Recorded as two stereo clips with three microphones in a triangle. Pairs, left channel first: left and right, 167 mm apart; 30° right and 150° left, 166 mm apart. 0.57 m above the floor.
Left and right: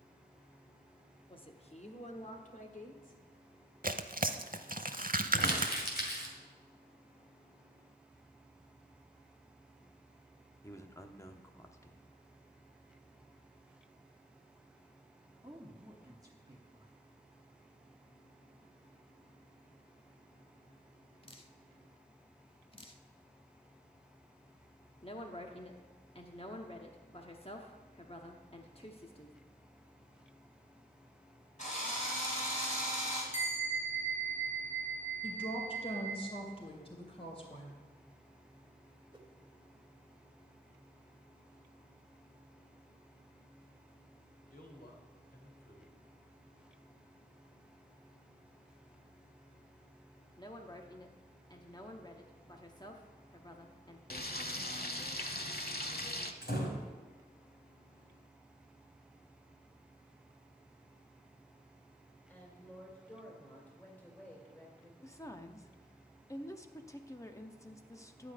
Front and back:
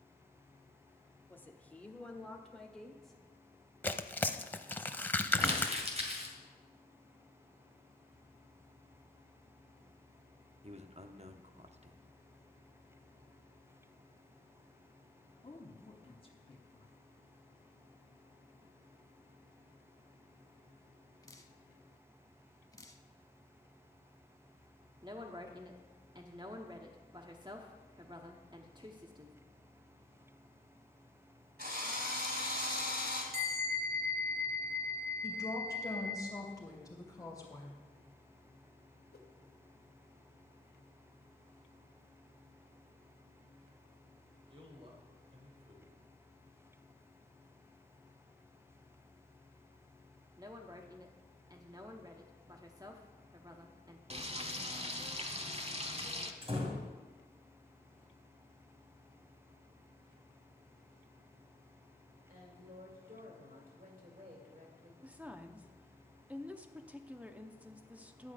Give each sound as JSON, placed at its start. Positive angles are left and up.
{"t": 1.3, "sound": "a woman speaking", "azimuth_deg": 40, "distance_m": 0.8}
{"t": 3.8, "sound": "tearing paper", "azimuth_deg": -110, "distance_m": 0.6}
{"t": 5.3, "sound": "crumpling", "azimuth_deg": 100, "distance_m": 2.5}
{"t": 10.6, "sound": "a man speaking", "azimuth_deg": 150, "distance_m": 0.7}
{"t": 15.4, "sound": "a woman speaking", "azimuth_deg": -40, "distance_m": 1.0}
{"t": 21.2, "sound": "dripping", "azimuth_deg": 35, "distance_m": 0.8}
{"t": 25.0, "sound": "a woman speaking", "azimuth_deg": 110, "distance_m": 0.8}
{"t": 31.6, "sound": "a drill", "azimuth_deg": 130, "distance_m": 3.0}
{"t": 33.3, "sound": "a bell", "azimuth_deg": 135, "distance_m": 2.5}
{"t": 35.2, "sound": "a woman speaking", "azimuth_deg": 35, "distance_m": 2.5}
{"t": 39.1, "sound": "a whoosh", "azimuth_deg": -30, "distance_m": 1.6}
{"t": 44.5, "sound": "a man speaking", "azimuth_deg": 95, "distance_m": 3.0}
{"t": 50.4, "sound": "a woman speaking", "azimuth_deg": 115, "distance_m": 0.8}
{"t": 54.1, "sound": "frying", "azimuth_deg": 100, "distance_m": 0.8}
{"t": 56.4, "sound": "a door slam", "azimuth_deg": 95, "distance_m": 2.5}
{"t": 62.3, "sound": "a woman speaking", "azimuth_deg": 170, "distance_m": 2.0}
{"t": 65.0, "sound": "a woman speaking", "azimuth_deg": 90, "distance_m": 0.7}